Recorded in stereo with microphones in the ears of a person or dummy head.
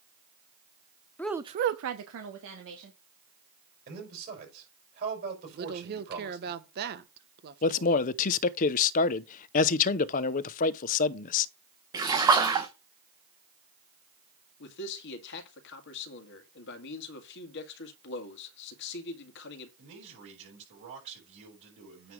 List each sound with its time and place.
1.2 s a woman speaking: 5° left (ahead or behind), 0.7 m; by 3.0 s 60° right (ahead or behind), 2 m
3.9 s a man speaking: 45° right (ahead or behind), 5 m
5.5 s a woman speaking: 50° right (ahead or behind), 1.1 m
7.6 s a man speaking: 45° left (ahead or behind), 0.6 m
11.9 s a splash: 20° right (ahead or behind), 0.6 m
14.6 s a man speaking: 65° left (ahead or behind), 1.8 m
19.8 s a man speaking: 60° right (ahead or behind), 5.5 m